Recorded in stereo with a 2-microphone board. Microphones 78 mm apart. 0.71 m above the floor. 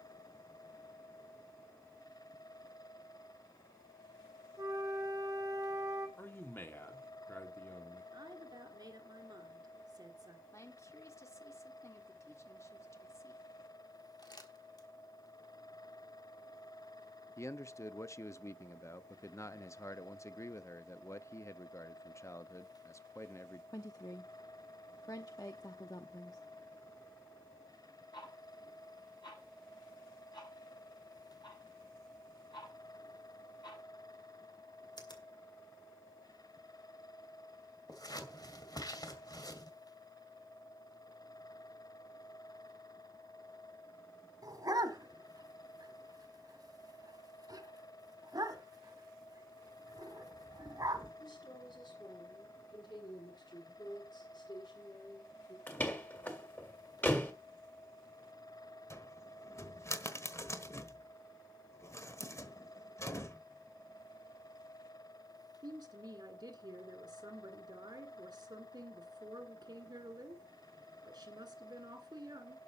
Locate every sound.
4.6 s a flute: 45° right (ahead or behind), 2 m
6.2 s a man speaking: 25° left (ahead or behind), 1.8 m
8.1 s a woman speaking: 60° right (ahead or behind), 2.5 m
10.5 s a woman speaking: 40° left (ahead or behind), 1.5 m
14.2 s crumpling: 60° left (ahead or behind), 1.9 m
17.4 s a man speaking: 40° left (ahead or behind), 0.6 m
23.7 s a woman speaking: 50° left (ahead or behind), 0.8 m
28.1 s ticking: 70° left (ahead or behind), 6.5 m
35.0 s a finger snap: 65° left (ahead or behind), 2.5 m
37.9 s scissors: 55° left (ahead or behind), 2 m
44.4 s a dog barking: 55° right (ahead or behind), 1.7 m
51.2 s a woman speaking: 65° left (ahead or behind), 7 m
55.7 s a door slam: 25° left (ahead or behind), 1.8 m
58.9 s a cupboard door: 40° left (ahead or behind), 1.3 m
65.6 s a woman speaking: 60° right (ahead or behind), 2 m